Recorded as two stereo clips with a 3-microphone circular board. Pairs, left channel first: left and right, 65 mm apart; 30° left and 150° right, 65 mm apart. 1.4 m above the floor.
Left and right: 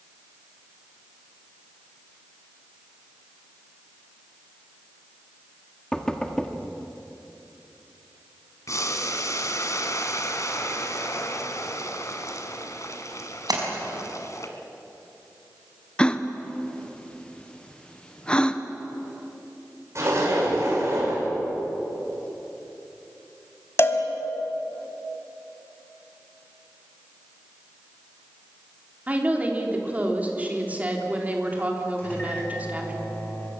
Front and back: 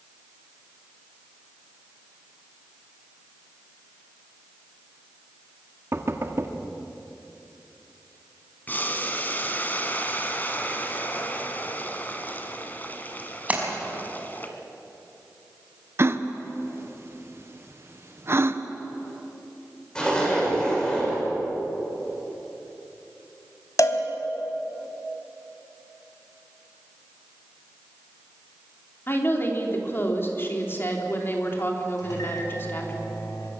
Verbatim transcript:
I know they need the clothes, she had said when they were talking over the matter just after.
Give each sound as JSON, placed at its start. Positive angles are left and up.
{"t": 5.9, "sound": "knocking", "azimuth_deg": 170, "distance_m": 1.7}
{"t": 8.7, "sound": "boiling", "azimuth_deg": 85, "distance_m": 2.0}
{"t": 13.5, "sound": "a splash", "azimuth_deg": -80, "distance_m": 5.0}
{"t": 16.0, "sound": "a gasp", "azimuth_deg": 165, "distance_m": 1.0}
{"t": 19.9, "sound": "a zipper", "azimuth_deg": -45, "distance_m": 7.0}
{"t": 23.8, "sound": "a cowbell", "azimuth_deg": 50, "distance_m": 2.0}
{"t": 29.1, "sound": "a woman speaking", "azimuth_deg": -25, "distance_m": 3.5}
{"t": 32.0, "sound": "a microwave", "azimuth_deg": 20, "distance_m": 7.5}